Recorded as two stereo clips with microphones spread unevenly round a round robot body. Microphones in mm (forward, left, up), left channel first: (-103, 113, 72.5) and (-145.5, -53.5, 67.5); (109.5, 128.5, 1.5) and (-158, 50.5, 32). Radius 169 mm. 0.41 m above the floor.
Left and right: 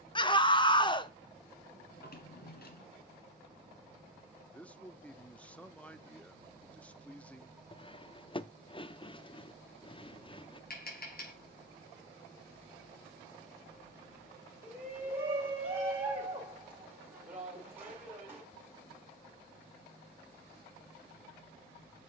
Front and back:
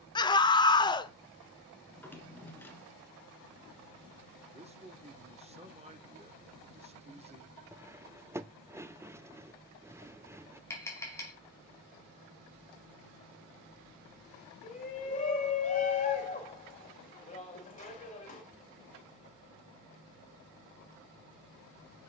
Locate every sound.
0.1 s a scream: 55° left, 0.8 m
1.9 s a drawer: 100° left, 2 m
4.5 s a man speaking: 150° left, 0.8 m
7.7 s cutlery clinking: 115° left, 0.6 m
10.7 s tapping: 95° left, 4 m
14.6 s a shout: 30° right, 1.9 m
18.5 s a squeak: 110° left, 0.8 m